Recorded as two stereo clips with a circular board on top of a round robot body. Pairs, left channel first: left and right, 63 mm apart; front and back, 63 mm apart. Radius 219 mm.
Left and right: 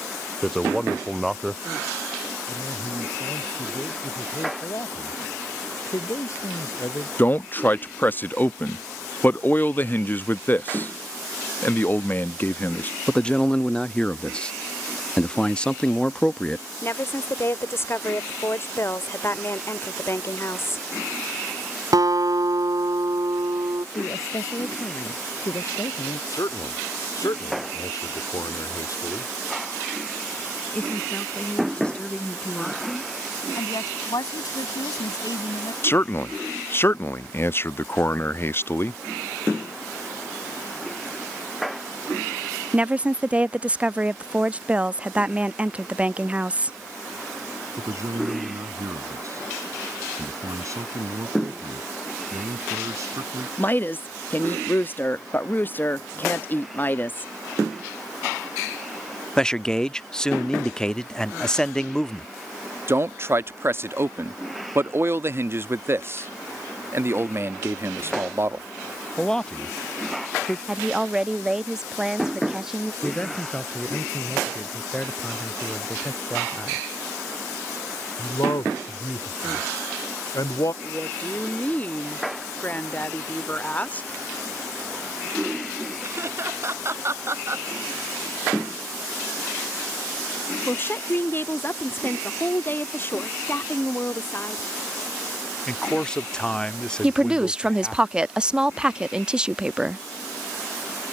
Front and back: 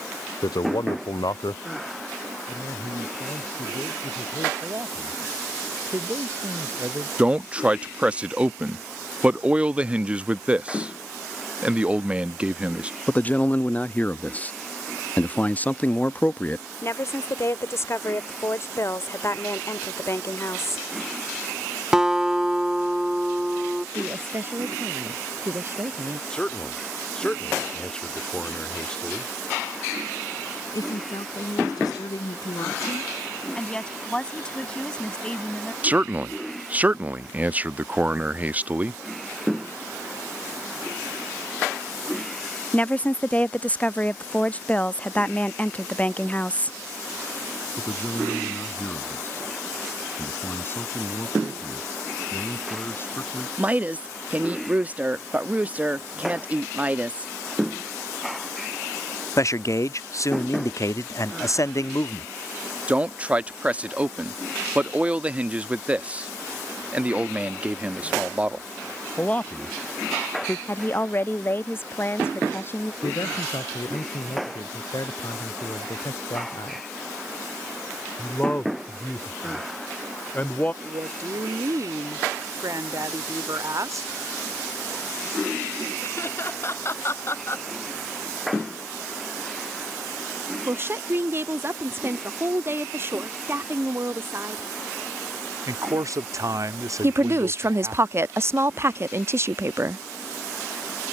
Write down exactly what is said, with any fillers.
It's a wonderful knocker. Don't try to press it open, but oil the hinges with this. And the old man gave him this. But the gentleman would not hear of this, and to find something more appropriate. Never since the day of the discovery of the forged bills had that man entered the banking house. Be especially kind to the shaken. Certainly, certainly, answered the coroner hastily. If he felt that he was deserving his corruption, and yet was his fortuitousness aiding in it? Certainly, certainly, answered the coroner hastily. Never since the day of the discovery of the forged bills had that man entered the banking house. But the jury did not hear of it, and to find something more appropriate, they inquired strictly. Midas can eat Rooster, but Rooster can't eat Midas. Pressure gauge soon indicated an ascending movement. Don't try to press it open, but oil the hinges with this. And the old man gave him a small bottle. Had he already laid his plans for catching the... He addressed himself to the unseen multitudes and stared upon him through a detached black eye. Love beautiful. And what... What do you mean? Granddaddy Beaver asked. We'll shut Green Gables up and spend the whole day at the shore, daffing the world aside. In course of time, this has... He produced from his pocket a small packet in tissue paper.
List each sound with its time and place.
0.4 s a man speaking: straight ahead; by 1.6 s 5° left
2.5 s a man speaking: 40° left
4.6 s a man speaking: 130° left
7.2 s a man speaking: 125° left
13.1 s a man speaking: 30° left
16.8 s a woman speaking: 45° left
21.9 s a guitar: 100° right
23.9 s a woman speaking: 125° left
26.3 s a man speaking: 75° left
30.7 s a woman speaking: 15° left
33.6 s a woman speaking: 75° left
35.8 s a man speaking: 125° left
42.7 s a woman speaking: 40° right
47.8 s a man speaking: 55° right
53.6 s a woman speaking: 130° left
59.4 s a man speaking: 15° left
62.9 s a man speaking: 120° right
69.2 s a man speaking: 25° left
70.7 s a woman speaking: 15° right
73.0 s a man speaking: 20° left
78.2 s a man speaking: 65° left
80.8 s a woman speaking: 155° left
86.0 s laughter: 45° right
90.7 s a woman speaking: 135° left
95.7 s a man speaking: 165° left
97.0 s a woman speaking: 160° right